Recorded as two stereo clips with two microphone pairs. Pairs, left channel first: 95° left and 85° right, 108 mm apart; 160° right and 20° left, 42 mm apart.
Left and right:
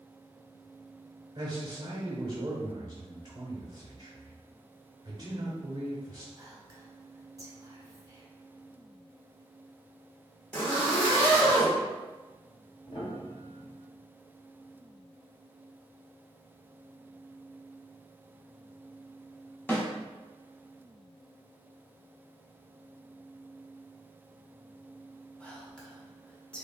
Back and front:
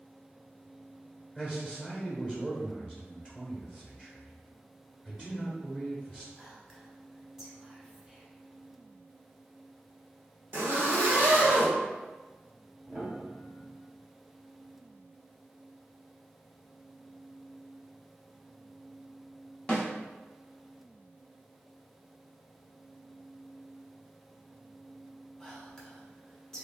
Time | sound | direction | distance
1.4 | a man speaking | 85° right | 0.7 m
6.4 | whispering | 60° right | 0.7 m
10.5 | a zipper | 30° left | 0.9 m
12.9 | a piano | 95° left | 1.6 m
19.7 | a snare drum | 155° left | 0.9 m
25.4 | whispering | 150° left | 0.6 m